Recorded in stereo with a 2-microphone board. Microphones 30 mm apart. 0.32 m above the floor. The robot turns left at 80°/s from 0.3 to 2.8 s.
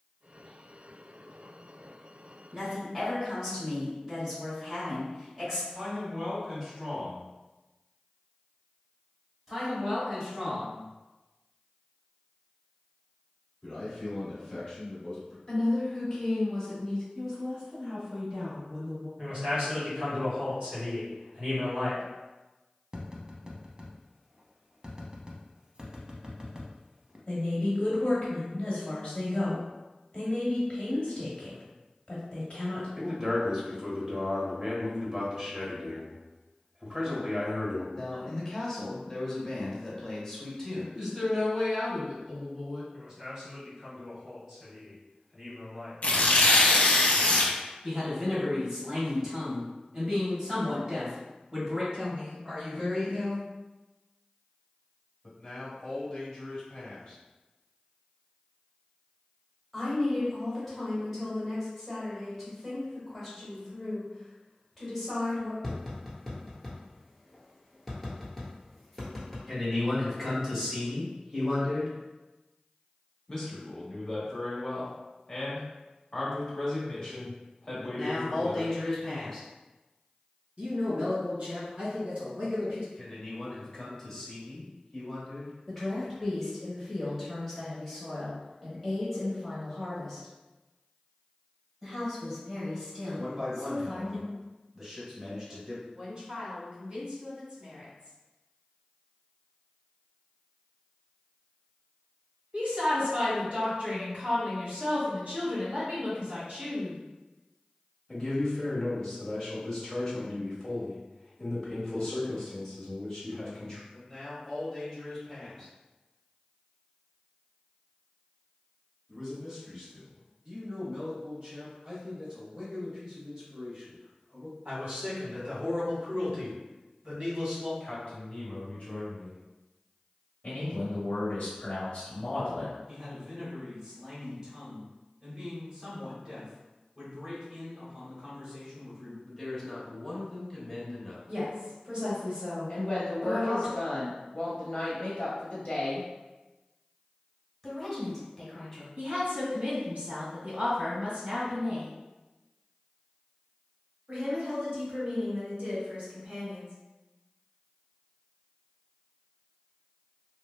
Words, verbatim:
Nothing ever comes to me that is worth having, ex- I am well and strong. I am well and strong. Could I feel an affection that was pr- Another who came wasn't neat. He was less than halfway down when the wall. We must absolutely come to a halt, said he, and even a light. They may be good workmen as far as they go. They may be painstaking, but they cannot. In the darkness before the dawn, the man moved about the shed again, and presently I heard him. Now, in the castle, there was a band that played sweet tunes. Is there no way out of it, old boy? We must absolutely come to a halt, said he, and even a light. He had a vinegary, slangy tongue, and being somewhat deaf, would break. Tell me, are you very ill? But now all danger is past. I needed all the time until the next Saturday to think the question through, to decide what... Can anyone have come to see me? He wondered. Mister Gould knew that very well, and, armed with resignation, had waited now for all weather. Danger is past. Do you know milk, old chap? I think that's a regular piece. Can anyone have come to see me? He wondered. The draft beast in the field turns the heavy soil and aids in the final harvest. The house was very still. One by so one, far, no- the ships managed to dip. One trial will convince you of its merits. Be satisfied with doctoring and coddling yourself and the children, and let me look as I choose. I give you fair notice that I shall discharge my duty fully in the painful circumstances in which you have control. But now all danger is past. It was a mystery still. Do you know Melek, old chap? I think that's a regular piece of inspiration. Look- I was sickened at the horrible cruelty, the needless slaughter. Captain Nemo rejoined me. In England, the word is pronounced maudlin. He had a vinegary, slangy tongue, and being somewhat deaf, would break in upon the conversation with... Re- but there is not one of them to mend a note. Yes, precisely so. And when the work is done, won't the night make up for the day? The regiment, they cried. He had so committed himself that the offer must now be made. For him it held a deeper meaning than it did for his companions.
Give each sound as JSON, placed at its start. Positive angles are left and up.
{"t": 2.5, "sound": "a woman speaking", "side_deg": -25, "distance_m": 1.5}
{"t": 5.7, "sound": "a man speaking", "side_deg": 0, "distance_m": 1.7}
{"t": 9.5, "sound": "a man speaking", "side_deg": -10, "distance_m": 1.5}
{"t": 13.6, "sound": "a man speaking", "side_deg": 20, "distance_m": 1.4}
{"t": 15.5, "sound": "a woman speaking", "side_deg": 25, "distance_m": 1.2}
{"t": 17.1, "sound": "a woman speaking", "side_deg": -5, "distance_m": 1.7}
{"t": 19.2, "sound": "a man speaking", "side_deg": -45, "distance_m": 2.0}
{"t": 22.9, "sound": "tapping", "side_deg": -30, "distance_m": 0.5}
{"t": 27.3, "sound": "a woman speaking", "side_deg": 45, "distance_m": 1.3}
{"t": 33.0, "sound": "a man speaking", "side_deg": -25, "distance_m": 1.2}
{"t": 37.9, "sound": "a man speaking", "side_deg": 20, "distance_m": 0.8}
{"t": 40.9, "sound": "a woman speaking", "side_deg": -15, "distance_m": 1.9}
{"t": 42.9, "sound": "a man speaking", "side_deg": -15, "distance_m": 1.7}
{"t": 46.0, "sound": "tearing paper", "side_deg": 55, "distance_m": 0.5}
{"t": 47.8, "sound": "a man speaking", "side_deg": -15, "distance_m": 1.9}
{"t": 51.9, "sound": "a woman speaking", "side_deg": -25, "distance_m": 1.7}
{"t": 55.2, "sound": "a man speaking", "side_deg": 35, "distance_m": 1.3}
{"t": 59.7, "sound": "a woman speaking", "side_deg": 0, "distance_m": 1.5}
{"t": 65.6, "sound": "tapping", "side_deg": 0, "distance_m": 0.9}
{"t": 69.5, "sound": "a man speaking", "side_deg": -5, "distance_m": 1.2}
{"t": 73.3, "sound": "a man speaking", "side_deg": 25, "distance_m": 1.2}
{"t": 77.8, "sound": "a man speaking", "side_deg": 15, "distance_m": 1.7}
{"t": 80.6, "sound": "a man speaking", "side_deg": -55, "distance_m": 1.7}
{"t": 83.0, "sound": "a man speaking", "side_deg": 25, "distance_m": 1.0}
{"t": 85.7, "sound": "a woman speaking", "side_deg": -5, "distance_m": 0.9}
{"t": 91.8, "sound": "a woman speaking", "side_deg": -15, "distance_m": 2.0}
{"t": 93.2, "sound": "a man speaking", "side_deg": -20, "distance_m": 1.1}
{"t": 95.9, "sound": "a woman speaking", "side_deg": -35, "distance_m": 1.8}
{"t": 102.5, "sound": "a woman speaking", "side_deg": -50, "distance_m": 1.8}
{"t": 108.1, "sound": "a man speaking", "side_deg": 15, "distance_m": 1.1}
{"t": 113.9, "sound": "a man speaking", "side_deg": 10, "distance_m": 1.3}
{"t": 119.1, "sound": "a man speaking", "side_deg": -15, "distance_m": 1.5}
{"t": 120.5, "sound": "a man speaking", "side_deg": -25, "distance_m": 1.4}
{"t": 124.7, "sound": "a man speaking", "side_deg": -50, "distance_m": 1.9}
{"t": 127.8, "sound": "a man speaking", "side_deg": 45, "distance_m": 1.4}
{"t": 130.4, "sound": "a man speaking", "side_deg": 40, "distance_m": 1.1}
{"t": 132.9, "sound": "a man speaking", "side_deg": -20, "distance_m": 1.2}
{"t": 139.2, "sound": "a man speaking", "side_deg": 20, "distance_m": 0.9}
{"t": 141.3, "sound": "a woman speaking", "side_deg": -35, "distance_m": 1.4}
{"t": 142.7, "sound": "a woman speaking", "side_deg": 45, "distance_m": 1.2}
{"t": 147.6, "sound": "a woman speaking", "side_deg": 10, "distance_m": 1.4}
{"t": 149.0, "sound": "a woman speaking", "side_deg": -50, "distance_m": 1.6}
{"t": 154.1, "sound": "a woman speaking", "side_deg": -50, "distance_m": 1.9}